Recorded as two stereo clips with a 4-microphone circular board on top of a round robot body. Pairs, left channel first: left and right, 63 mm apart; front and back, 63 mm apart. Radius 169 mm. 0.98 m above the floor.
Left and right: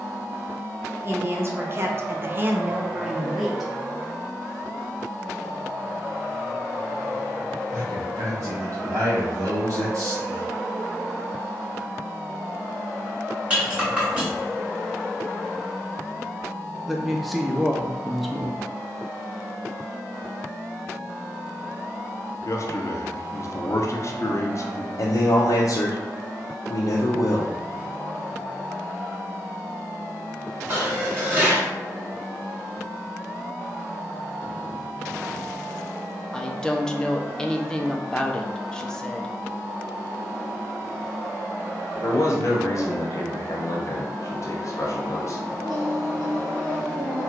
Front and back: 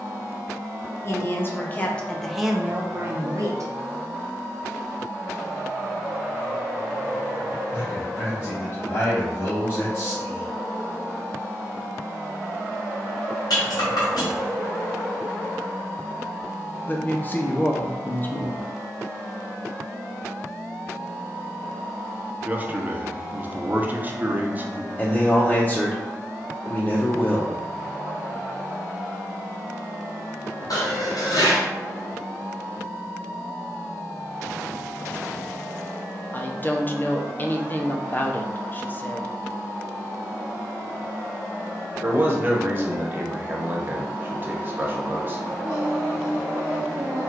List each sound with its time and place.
1.0 s a woman speaking: 40° right, 1.3 m; by 3.7 s 175° right, 1.2 m
7.7 s a man speaking: 55° right, 1.1 m
13.5 s a rattle: 15° right, 1.7 m
16.9 s a man speaking: straight ahead, 0.9 m
22.4 s a man speaking: 120° left, 0.9 m
25.0 s a man speaking: 70° left, 0.7 m
30.7 s dishes clattering: 30° right, 1.6 m
36.3 s a woman speaking: 25° left, 0.8 m
42.0 s a man speaking: 125° left, 1.2 m
45.6 s singing: 105° right, 0.8 m